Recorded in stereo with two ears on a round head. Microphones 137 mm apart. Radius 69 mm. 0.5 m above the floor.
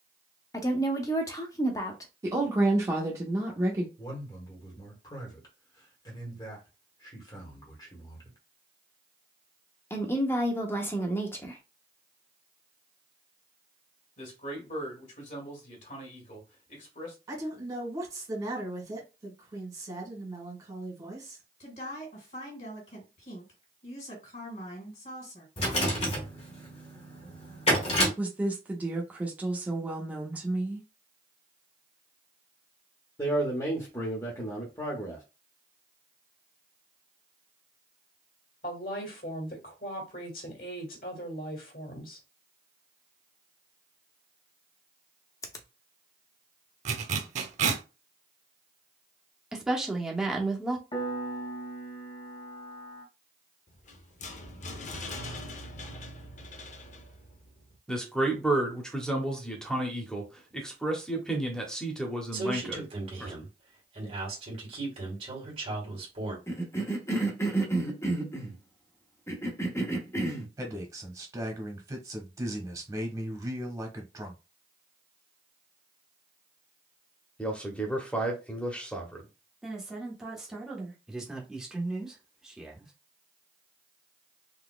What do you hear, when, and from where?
0.5 s a woman speaking: 20° left (ahead or behind), 0.7 m
2.2 s a woman speaking: 20° right (ahead or behind), 0.8 m
4.0 s a man speaking: 25° left (ahead or behind), 1.5 m
9.9 s a woman speaking: 15° left (ahead or behind), 0.7 m
14.2 s a man speaking: 55° left (ahead or behind), 1.7 m
17.3 s a woman speaking: 25° right (ahead or behind), 1.7 m
21.6 s a woman speaking: 50° left (ahead or behind), 2 m
25.6 s a rattle: 40° left (ahead or behind), 1.5 m
28.2 s a woman speaking: 10° right (ahead or behind), 0.8 m
33.2 s a man speaking: 25° left (ahead or behind), 1.0 m
38.6 s a woman speaking: 65° left (ahead or behind), 1.6 m
45.4 s a finger snap: 20° left (ahead or behind), 0.5 m
46.9 s a zipper: 45° right (ahead or behind), 0.6 m
49.5 s a woman speaking: 5° right (ahead or behind), 0.6 m
50.9 s a piano: 35° left (ahead or behind), 0.9 m
53.7 s a rattle: 50° left (ahead or behind), 0.5 m
57.9 s a man speaking: 5° left (ahead or behind), 0.9 m
62.3 s a man speaking: 40° right (ahead or behind), 2 m
66.5 s a cough: 20° left (ahead or behind), 0.7 m
70.6 s a man speaking: 20° right (ahead or behind), 0.9 m
77.4 s a man speaking: 10° left (ahead or behind), 0.8 m
79.6 s a woman speaking: centre (ahead or behind), 1.3 m
81.1 s a man speaking: 5° right (ahead or behind), 1.1 m